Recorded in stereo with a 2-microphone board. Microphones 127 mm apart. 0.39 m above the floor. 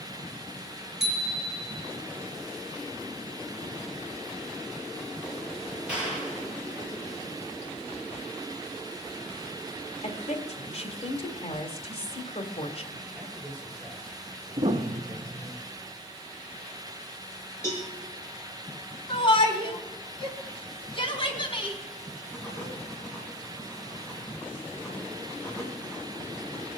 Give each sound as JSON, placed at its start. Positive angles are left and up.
{"t": 1.0, "sound": "a bicycle bell", "side_deg": -5, "distance_m": 4.0}
{"t": 5.9, "sound": "a clap", "side_deg": -10, "distance_m": 9.0}
{"t": 10.0, "sound": "a woman speaking", "side_deg": 55, "distance_m": 1.6}
{"t": 13.1, "sound": "a man speaking", "side_deg": -10, "distance_m": 9.5}
{"t": 14.6, "sound": "a piano", "side_deg": -50, "distance_m": 0.8}
{"t": 17.6, "sound": "a cowbell", "side_deg": 20, "distance_m": 5.5}
{"t": 19.1, "sound": "a shout", "side_deg": 40, "distance_m": 3.5}
{"t": 22.3, "sound": "writing", "side_deg": 10, "distance_m": 4.0}